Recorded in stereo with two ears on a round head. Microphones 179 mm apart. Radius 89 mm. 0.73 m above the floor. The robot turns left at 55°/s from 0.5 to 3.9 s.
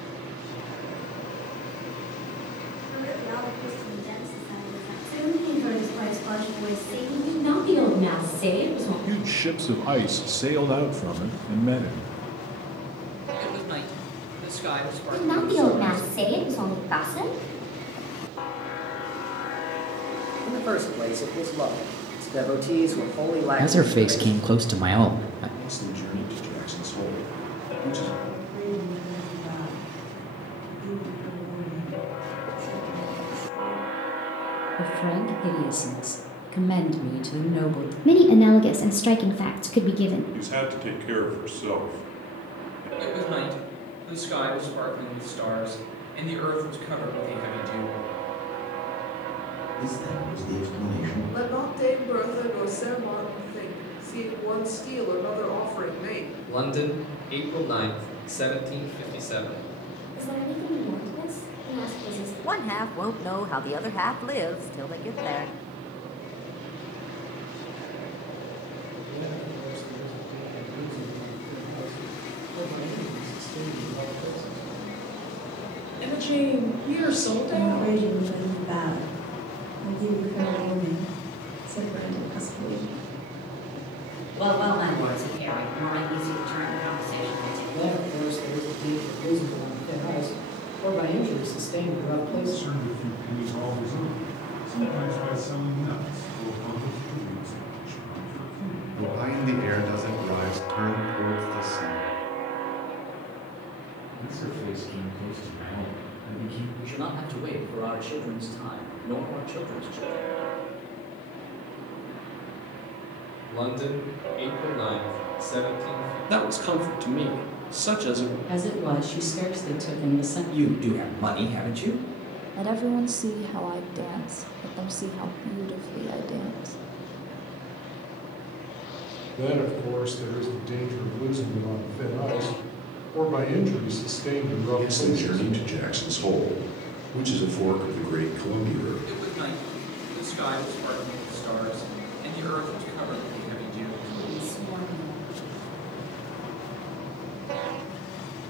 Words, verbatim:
Not the old mouse saved. Huge ships of ice sailed out from it and met him. It was night. The sky was sparkling. Not the old mouse saved. It was only gossip. In the first place, it was love. Its devotees were wholly lacking. As her face came close to my own, what's the journey to Jackson's Hole? Which is the frank hideousness commend me to the noble. Many analogous and striking facts could be given. She's had to take care of herself. It was night. The sky was sparkling with stars, and the earth was covered with a heavy dew. This then was the explanation. Let not Dame Bertha nor Sir Martin think, seeing one steal another offering made. London, April ninth, seventeen fifty-seven. Is there anything more to this? One half won't know how the other half lives till they get there. Imogene, you're sold out. I'm afraid you will find bad. I'll give you fair warning, said Brandon huskily. Well, well, my lords and Harry, more easy to turn the conversation into. Well, of course, there is the need for reasonable on the thin ice, or by injury sustained in the rough place. Certainly a few pennies all his own. Sometimes try selling nuts or bundles of leaves. Why in the air does it rise, turn towards the sun? Once her face came close to my own, I became. We shall not have to wait for our children's time, nor our children's children. London, April ninth, seventeen. That was comfort to me, such as it. As it was, she scarcely took in the scent. You do have money, haven't you? Let everyone see how I dance. Let them see how beautifully I dance. Then, of course, there is the danger of losing them on thin ice, or by injuries sustained in rough places. It's the journey to Jackson's Hole, which is a fork of the Great Columbia River. It was night. The sky was sparkling with stars, and the earth was covered with a heavy dew.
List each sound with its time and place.
2.9 s a woman speaking: 85° left, 4 m; by 5.0 s 30° left, 4 m
5.0 s a woman speaking: 35° right (ahead or behind), 3 m
7.2 s a woman speaking: 35° left (ahead or behind), 4 m
9.1 s a man speaking: 15° right (ahead or behind), 0.7 m
13.4 s a man speaking: 45° right (ahead or behind), 1.3 m
15.1 s a woman speaking: 5° left (ahead or behind), 2.5 m
20.4 s a man speaking: 10° right (ahead or behind), 1.5 m
23.6 s a man speaking: 20° right (ahead or behind), 0.6 m
25.6 s a man speaking: 35° left (ahead or behind), 1.6 m
28.2 s a woman speaking: 10° right (ahead or behind), 5 m
34.8 s a woman speaking: 25° left (ahead or behind), 1.1 m
38.0 s a woman speaking: 30° left (ahead or behind), 0.7 m
40.3 s a man speaking: 40° right (ahead or behind), 1.9 m
43.0 s a man speaking: 60° right (ahead or behind), 4 m
49.8 s a man speaking: 10° left (ahead or behind), 4.5 m
51.3 s a woman speaking: 50° left (ahead or behind), 2.5 m
56.5 s a man speaking: 40° left (ahead or behind), 2.5 m
60.2 s a woman speaking: 10° left (ahead or behind), 2.5 m
62.4 s a woman speaking: 10° left (ahead or behind), 0.5 m
69.1 s a man speaking: 50° right (ahead or behind), 3 m
76.0 s a woman speaking: 40° left (ahead or behind), 3 m
77.5 s a woman speaking: 25° right (ahead or behind), 3.5 m
84.4 s a woman speaking: 30° left (ahead or behind), 5.5 m
87.7 s a man speaking: 25° left (ahead or behind), 3 m
92.3 s a man speaking: 25° left (ahead or behind), 5.5 m
99.0 s a man speaking: 55° right (ahead or behind), 1.6 m
104.2 s a man speaking: 30° left (ahead or behind), 4 m
106.8 s a man speaking: 25° right (ahead or behind), 2.5 m
113.5 s a man speaking: 30° left (ahead or behind), 3.5 m
116.3 s a man speaking: 35° right (ahead or behind), 1.2 m
118.5 s a woman speaking: 5° left (ahead or behind), 4 m
120.5 s a man speaking: 30° right (ahead or behind), 2 m
122.6 s a woman speaking: 20° right (ahead or behind), 0.7 m
129.4 s a man speaking: 5° left (ahead or behind), 2.5 m
134.8 s a man speaking: 40° right (ahead or behind), 2.5 m
139.1 s a man speaking: 70° right (ahead or behind), 3 m
144.0 s a woman speaking: 15° left (ahead or behind), 4 m